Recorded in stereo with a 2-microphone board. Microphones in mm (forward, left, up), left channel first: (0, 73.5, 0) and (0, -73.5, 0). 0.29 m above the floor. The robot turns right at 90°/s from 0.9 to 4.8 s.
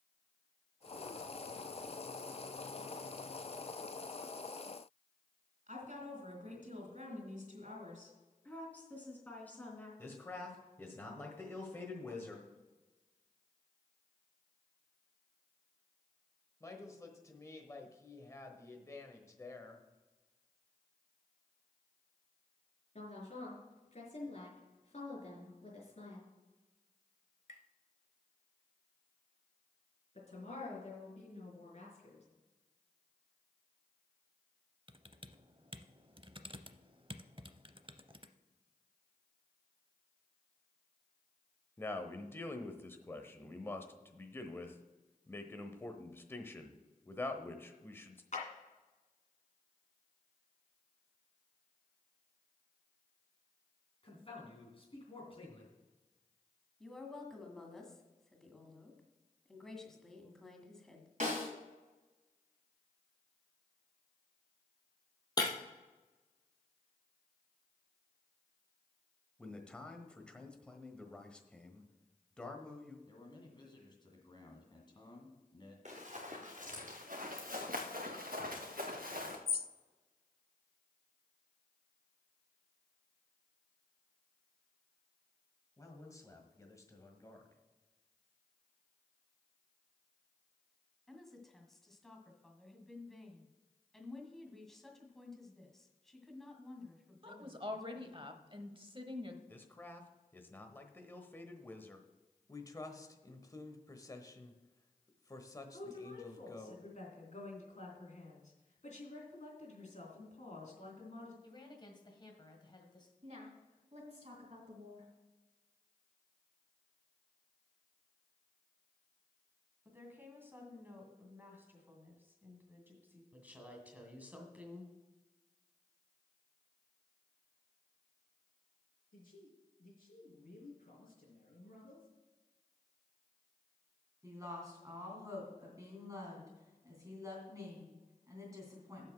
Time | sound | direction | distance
5.7 | a woman speaking | 60° right (ahead or behind) | 3 m
8.4 | a woman speaking | 10° left (ahead or behind) | 3.5 m
10.0 | a man speaking | 15° left (ahead or behind) | 1.5 m
16.6 | a woman speaking | 20° left (ahead or behind) | 1.1 m
22.9 | a woman speaking | 50° left (ahead or behind) | 5 m
27.5 | tapping | 70° left (ahead or behind) | 1.0 m
30.1 | a woman speaking | 50° left (ahead or behind) | 4 m
34.9 | typing on a keyboard | 35° right (ahead or behind) | 0.5 m
41.8 | a man speaking | 15° left (ahead or behind) | 0.9 m
48.3 | a clap | 55° left (ahead or behind) | 2 m
54.0 | a man speaking | 40° left (ahead or behind) | 3.5 m
56.8 | a woman speaking | 5° left (ahead or behind) | 1.8 m
61.2 | a snare drum | 55° right (ahead or behind) | 2.5 m
65.4 | breaking glass | 25° left (ahead or behind) | 2.0 m
69.4 | a man speaking | 5° left (ahead or behind) | 1.3 m
73.1 | a man speaking | 30° left (ahead or behind) | 1.9 m
75.8 | running footsteps | 55° right (ahead or behind) | 3 m
79.5 | a bird | 80° left | 0.6 m
85.8 | a man speaking | 20° left (ahead or behind) | 1.8 m
91.1 | a woman speaking | centre (ahead or behind) | 1.9 m
97.2 | a woman speaking | 35° right (ahead or behind) | 1.1 m
99.5 | a man speaking | 15° left (ahead or behind) | 0.9 m
102.5 | a man speaking | 25° left (ahead or behind) | 1.0 m
105.7 | a woman speaking | 55° left (ahead or behind) | 3.5 m
111.4 | a woman speaking | 30° left (ahead or behind) | 1.9 m
113.2 | a woman speaking | 45° right (ahead or behind) | 3 m
119.8 | a woman speaking | 15° right (ahead or behind) | 2.5 m
123.3 | a woman speaking | 10° right (ahead or behind) | 2 m
129.1 | a man speaking | 75° left (ahead or behind) | 4 m
134.2 | a woman speaking | 25° right (ahead or behind) | 3 m